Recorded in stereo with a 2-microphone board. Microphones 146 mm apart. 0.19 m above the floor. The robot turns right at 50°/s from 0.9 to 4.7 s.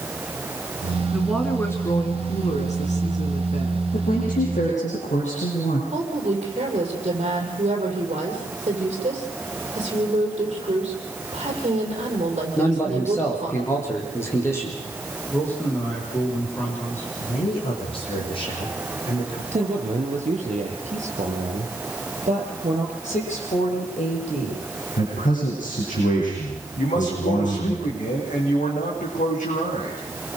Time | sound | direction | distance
1.1 | a woman speaking | 10° right | 2.5 m
3.9 | a woman speaking | 85° left | 8 m
5.9 | a woman speaking | 45° right (ahead or behind) | 7 m
12.6 | a man speaking | 15° left (ahead or behind) | 7 m
15.3 | a man speaking | 15° left (ahead or behind) | 9 m
17.2 | a man speaking | 40° left (ahead or behind) | 8.5 m
19.5 | a man speaking | 50° right (ahead or behind) | 7 m
23.0 | a woman speaking | 50° left (ahead or behind) | 8.5 m
25.0 | a man speaking | 65° left (ahead or behind) | 9 m
26.8 | a man speaking | 60° left (ahead or behind) | 8.5 m